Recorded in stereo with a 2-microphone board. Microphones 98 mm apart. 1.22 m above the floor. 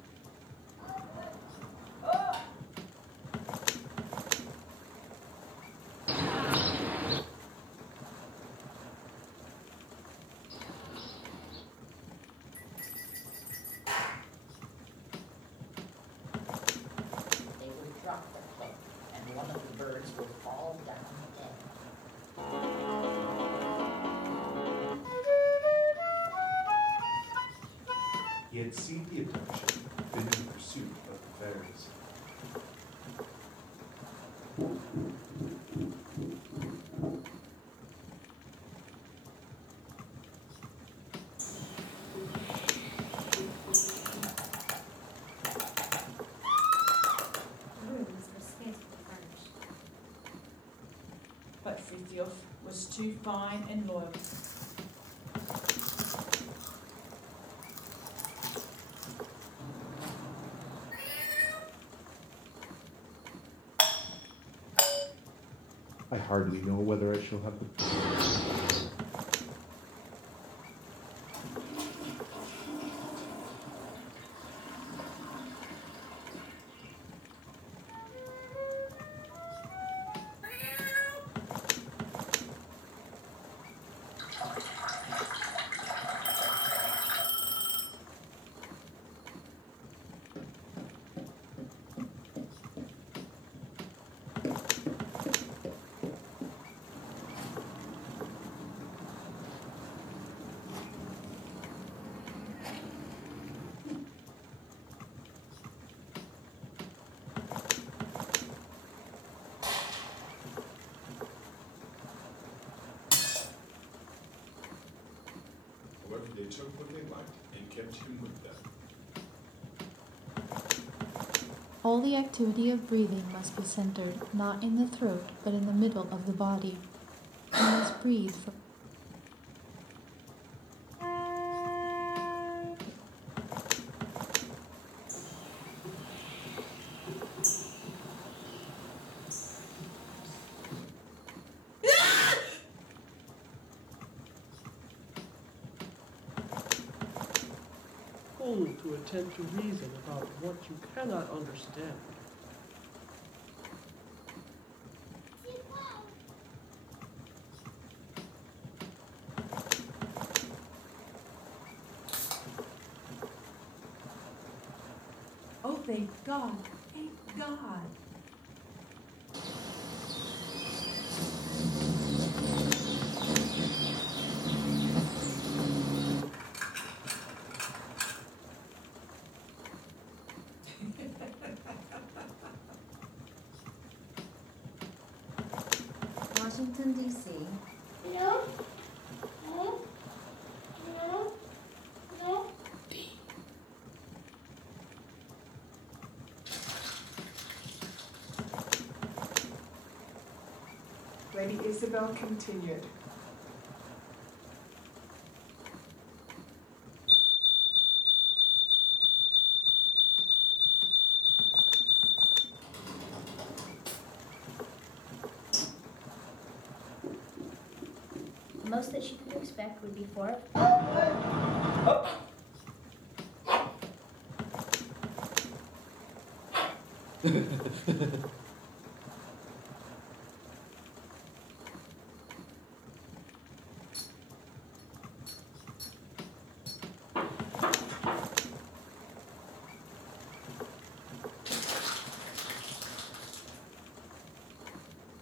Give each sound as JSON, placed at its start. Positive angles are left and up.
{"t": 0.8, "sound": "a shout", "side_deg": 60, "distance_m": 3.0}
{"t": 2.3, "sound": "tapping", "side_deg": 55, "distance_m": 3.0}
{"t": 6.1, "sound": "a bird", "side_deg": -20, "distance_m": 0.5}
{"t": 10.5, "sound": "a bird", "side_deg": 75, "distance_m": 2.5}
{"t": 12.5, "sound": "cutlery clinking", "side_deg": 75, "distance_m": 4.5}
{"t": 13.9, "sound": "a clap", "side_deg": 75, "distance_m": 3.0}
{"t": 17.6, "sound": "a man speaking", "side_deg": 80, "distance_m": 3.5}
{"t": 22.4, "sound": "a piano", "side_deg": 75, "distance_m": 1.2}
{"t": 25.1, "sound": "a flute", "side_deg": 45, "distance_m": 0.7}
{"t": 28.5, "sound": "a man speaking", "side_deg": 55, "distance_m": 2.5}
{"t": 34.6, "sound": "tapping", "side_deg": 70, "distance_m": 4.5}
{"t": 41.4, "sound": "a bird", "side_deg": 50, "distance_m": 2.0}
{"t": 43.9, "sound": "typing on a keyboard", "side_deg": 0, "distance_m": 2.0}
{"t": 46.4, "sound": "a scream", "side_deg": 90, "distance_m": 3.0}
{"t": 47.8, "sound": "a woman speaking", "side_deg": 30, "distance_m": 2.5}
{"t": 51.6, "sound": "a woman speaking", "side_deg": 65, "distance_m": 1.5}
{"t": 54.2, "sound": "chewing", "side_deg": 30, "distance_m": 0.6}
{"t": 59.6, "sound": "footsteps", "side_deg": 45, "distance_m": 1.8}
{"t": 60.9, "sound": "a cat meowing", "side_deg": 45, "distance_m": 1.4}
{"t": 63.8, "sound": "a doorbell", "side_deg": 15, "distance_m": 0.7}
{"t": 66.1, "sound": "a man speaking", "side_deg": 85, "distance_m": 0.6}
{"t": 67.8, "sound": "a bird", "side_deg": 65, "distance_m": 3.0}
{"t": 71.3, "sound": "a toilet flushing", "side_deg": 60, "distance_m": 3.5}
{"t": 77.9, "sound": "a flute", "side_deg": 45, "distance_m": 4.0}
{"t": 80.4, "sound": "a cat meowing", "side_deg": 15, "distance_m": 0.5}
{"t": 84.2, "sound": "a running tap", "side_deg": 30, "distance_m": 2.0}
{"t": 86.2, "sound": "a phone ringing", "side_deg": 60, "distance_m": 0.8}
{"t": 90.3, "sound": "footsteps", "side_deg": 50, "distance_m": 3.5}
{"t": 96.9, "sound": "footsteps", "side_deg": 60, "distance_m": 3.5}
{"t": 103.8, "sound": "a whoosh", "side_deg": 85, "distance_m": 2.5}
{"t": 109.6, "sound": "a gunshot", "side_deg": -40, "distance_m": 1.6}
{"t": 113.1, "sound": "dishes clattering", "side_deg": 60, "distance_m": 1.5}
{"t": 116.0, "sound": "a man speaking", "side_deg": 70, "distance_m": 4.0}
{"t": 121.8, "sound": "a woman speaking", "side_deg": -50, "distance_m": 0.5}
{"t": 127.5, "sound": "breathing", "side_deg": 80, "distance_m": 3.0}
{"t": 131.0, "sound": "a flute", "side_deg": 25, "distance_m": 0.5}
{"t": 132.9, "sound": "a snare drum", "side_deg": 75, "distance_m": 3.5}
{"t": 135.1, "sound": "a bird", "side_deg": 60, "distance_m": 4.0}
{"t": 141.8, "sound": "a scream", "side_deg": 75, "distance_m": 2.5}
{"t": 148.4, "sound": "a woman speaking", "side_deg": -10, "distance_m": 0.9}
{"t": 155.4, "sound": "a child speaking", "side_deg": 65, "distance_m": 1.5}
{"t": 162.1, "sound": "a pop", "side_deg": 65, "distance_m": 1.7}
{"t": 165.6, "sound": "a woman speaking", "side_deg": 25, "distance_m": 1.7}
{"t": 169.3, "sound": "a bird", "side_deg": -40, "distance_m": 0.6}
{"t": 176.3, "sound": "a dropped coin", "side_deg": 10, "distance_m": 1.7}
{"t": 180.6, "sound": "a giggle", "side_deg": 80, "distance_m": 3.5}
{"t": 186.3, "sound": "a woman speaking", "side_deg": -30, "distance_m": 1.2}
{"t": 188.0, "sound": "a child speaking", "side_deg": 65, "distance_m": 0.8}
{"t": 192.9, "sound": "whispering", "side_deg": 60, "distance_m": 0.7}
{"t": 196.4, "sound": "crumpling", "side_deg": 70, "distance_m": 4.5}
{"t": 201.3, "sound": "a woman speaking", "side_deg": 30, "distance_m": 2.0}
{"t": 207.1, "sound": "a fire alarm", "side_deg": 15, "distance_m": 1.3}
{"t": 212.5, "sound": "typing on a keyboard", "side_deg": 30, "distance_m": 2.5}
{"t": 213.8, "sound": "cutlery clinking", "side_deg": 50, "distance_m": 0.9}
{"t": 215.5, "sound": "a bird", "side_deg": 85, "distance_m": 1.8}
{"t": 217.0, "sound": "tapping", "side_deg": -40, "distance_m": 1.4}
{"t": 218.6, "sound": "a woman speaking", "side_deg": 10, "distance_m": 1.9}
{"t": 220.6, "sound": "a shout", "side_deg": 75, "distance_m": 3.0}
{"t": 222.0, "sound": "a zipper", "side_deg": 60, "distance_m": 3.0}
{"t": 227.2, "sound": "laughter", "side_deg": -80, "distance_m": 0.8}
{"t": 233.9, "sound": "a clink", "side_deg": 60, "distance_m": 3.0}
{"t": 237.2, "sound": "a gunshot", "side_deg": 65, "distance_m": 3.0}
{"t": 241.4, "sound": "crumpling", "side_deg": 75, "distance_m": 2.5}